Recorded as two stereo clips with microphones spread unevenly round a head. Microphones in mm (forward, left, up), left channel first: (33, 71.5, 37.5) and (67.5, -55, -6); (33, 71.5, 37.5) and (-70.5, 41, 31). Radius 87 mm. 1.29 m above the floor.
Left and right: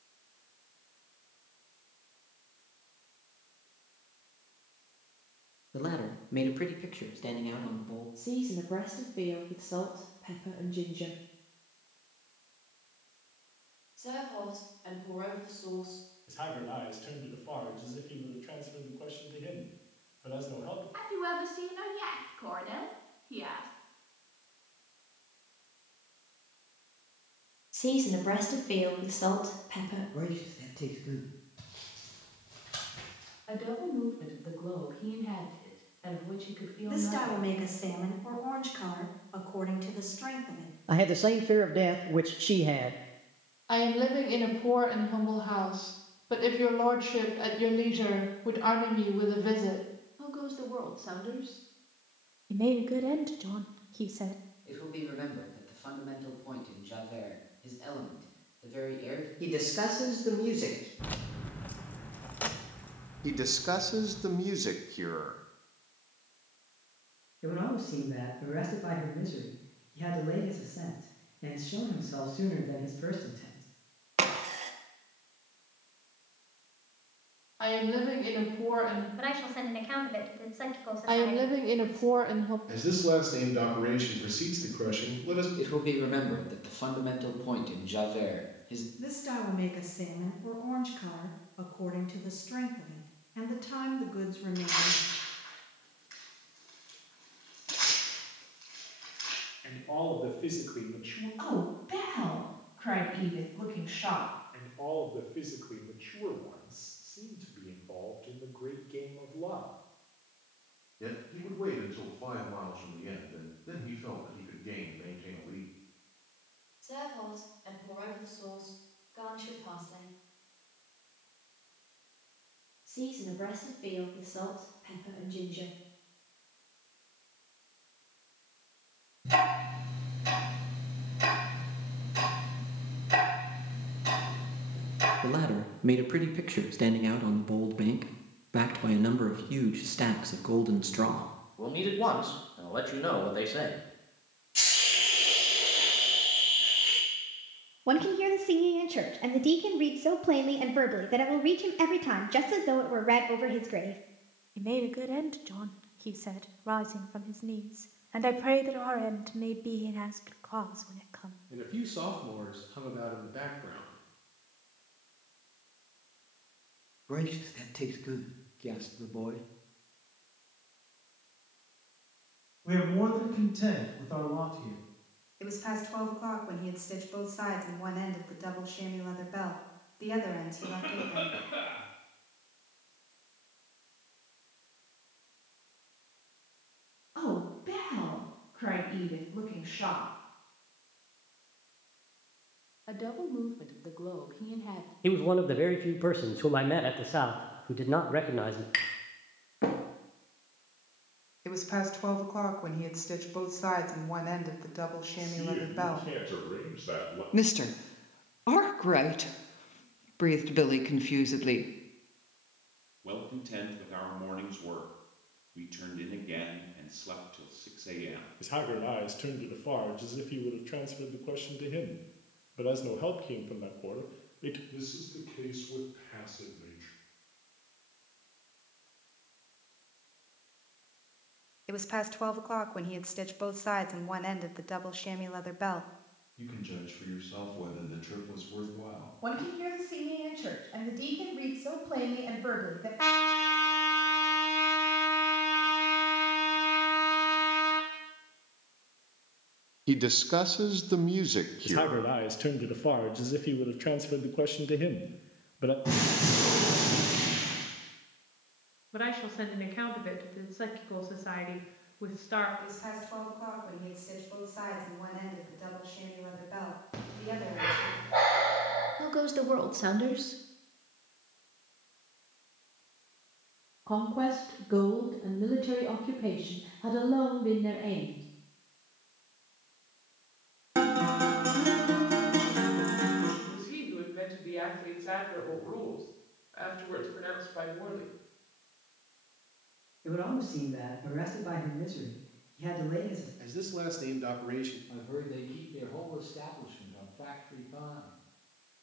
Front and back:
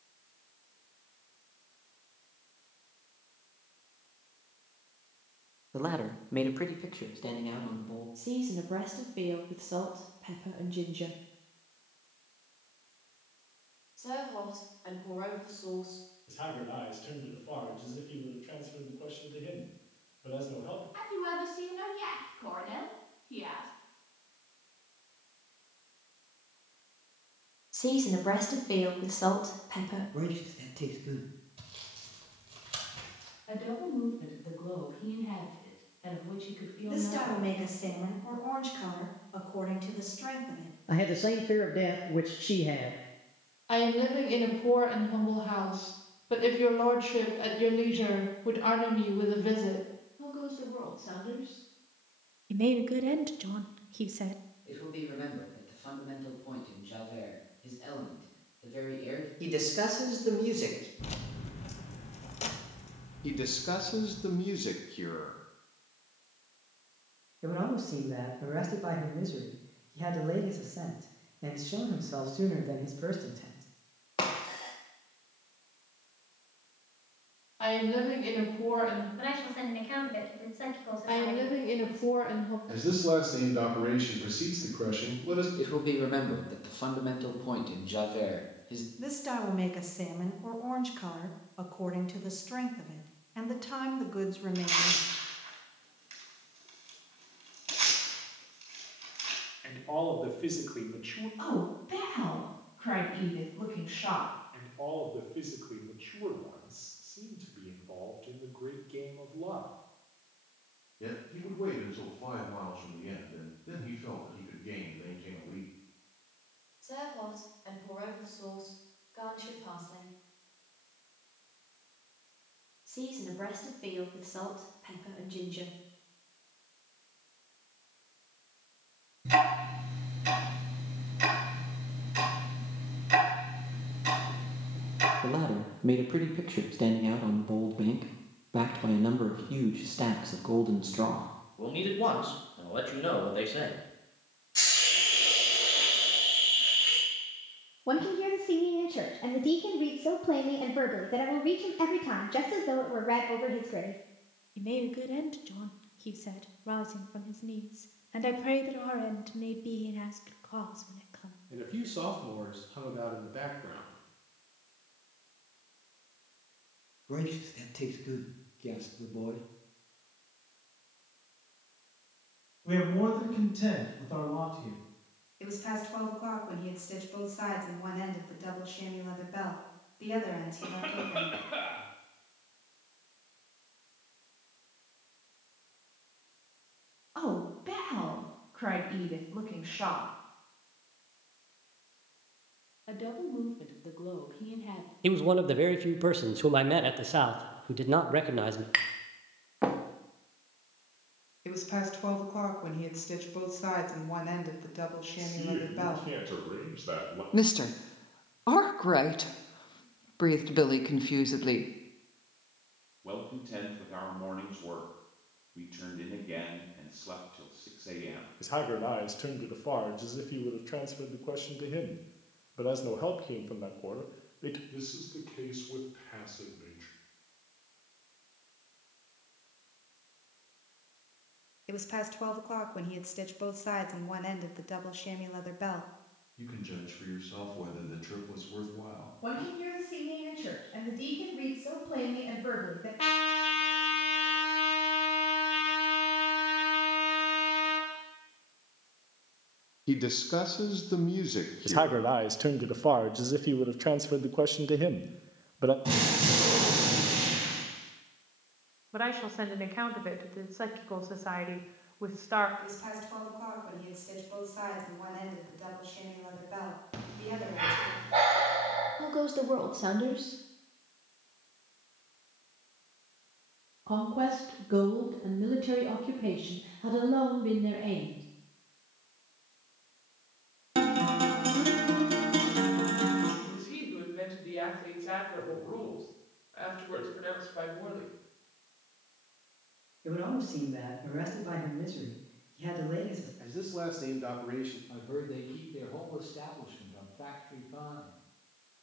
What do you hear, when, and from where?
5.7 s a man speaking: 135° left, 1.1 m; by 8.1 s 45° left, 2.5 m
8.2 s a woman speaking: straight behind, 0.9 m
14.0 s a woman speaking: 70° left, 4.5 m
16.3 s a man speaking: 30° left, 4.5 m
20.9 s a woman speaking: 10° left, 2.5 m
27.7 s a woman speaking: 75° left, 1.9 m
30.1 s a man speaking: 175° left, 1.2 m
31.6 s sawing: 165° left, 2.5 m
33.5 s a woman speaking: 40° left, 6 m
36.9 s a woman speaking: 30° left, 3.5 m
40.9 s a man speaking: 25° right, 0.5 m
43.7 s a woman speaking: 45° left, 2 m
50.2 s a woman speaking: 5° left, 1.6 m
52.5 s a woman speaking: 150° right, 0.6 m
54.6 s a man speaking: 35° left, 6 m
59.4 s a man speaking: 155° right, 2.5 m
61.0 s keys jangling: 30° left, 0.8 m
63.2 s a man speaking: 25° right, 1.0 m
67.4 s a man speaking: 140° left, 1.4 m
74.2 s a crack: 40° right, 1.0 m
77.6 s a woman speaking: 40° left, 3.5 m
79.2 s a woman speaking: 15° left, 3 m
81.1 s a woman speaking: 15° right, 0.6 m
82.7 s a man speaking: 115° right, 2 m
85.6 s a man speaking: 60° left, 2 m
89.0 s a woman speaking: 105° left, 1.4 m
94.5 s tearing paper: 170° left, 4 m
99.6 s a man speaking: 100° left, 3 m
101.4 s a woman speaking: 35° left, 6 m
104.5 s a man speaking: 170° left, 3.5 m
111.0 s a man speaking: 40° left, 2.5 m
116.8 s a woman speaking: 70° left, 5.5 m
122.9 s a woman speaking: 100° left, 2.5 m
129.2 s ticking: 155° right, 3 m
135.2 s a man speaking: 100° right, 0.9 m
141.6 s a man speaking: 40° left, 1.9 m
144.6 s a hiss: 65° left, 5 m
147.9 s a woman speaking: 45° right, 0.6 m
154.6 s a woman speaking: 5° right, 0.7 m
161.5 s a man speaking: 125° right, 1.6 m
167.1 s a man speaking: 20° left, 1.5 m
172.7 s a man speaking: 40° left, 4.5 m
175.4 s a woman speaking: 35° left, 3.5 m
180.6 s a cough: 100° left, 2 m
187.2 s a woman speaking: 110° left, 1.9 m
192.9 s a woman speaking: 40° left, 1.5 m
195.0 s a man speaking: 170° right, 0.7 m
198.7 s tapping: 120° left, 1.1 m
201.4 s a woman speaking: 35° left, 1.5 m
205.2 s a man speaking: 165° left, 1.6 m
207.3 s a woman speaking: 65° left, 0.7 m
213.0 s a man speaking: 85° right, 1.2 m
218.4 s a man speaking: 75° left, 1.3 m
224.7 s a man speaking: 90° left, 3.5 m
231.7 s a woman speaking: 15° left, 0.8 m
236.4 s a man speaking: 70° left, 3 m
239.2 s a woman speaking: 10° right, 1.8 m
243.0 s a trumpet: 40° left, 1.2 m
249.9 s a man speaking: 40° right, 0.5 m
251.7 s a man speaking: 145° left, 0.6 m
255.8 s an explosion: 165° left, 2.5 m
258.9 s a woman speaking: 130° left, 1.2 m
262.6 s a woman speaking: 170° left, 4 m
266.9 s breathing: straight behind, 2.5 m
269.0 s a woman speaking: 105° right, 0.9 m
273.9 s a woman speaking: 160° right, 1.2 m
280.8 s a guitar: 135° right, 1.1 m
283.4 s a woman speaking: 45° left, 4 m
290.0 s a man speaking: 175° right, 3 m
293.4 s a man speaking: 85° right, 1.3 m
294.9 s a man speaking: 55° left, 2 m